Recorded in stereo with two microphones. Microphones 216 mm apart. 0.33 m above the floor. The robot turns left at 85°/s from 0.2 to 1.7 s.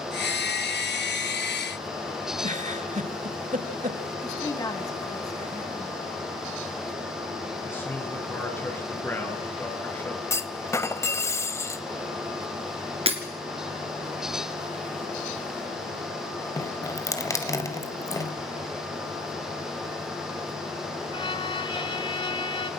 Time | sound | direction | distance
2.4 | a giggle | 35° right (ahead or behind) | 1.8 m
4.2 | a woman speaking | 15° left (ahead or behind) | 2.5 m
7.7 | a man speaking | 10° left (ahead or behind) | 5.5 m
10.3 | a clunk | 10° left (ahead or behind) | 1.0 m
13.1 | breaking glass | 25° right (ahead or behind) | 3.5 m
16.6 | dripping | 15° left (ahead or behind) | 2 m
21.1 | a violin | 20° left (ahead or behind) | 1.2 m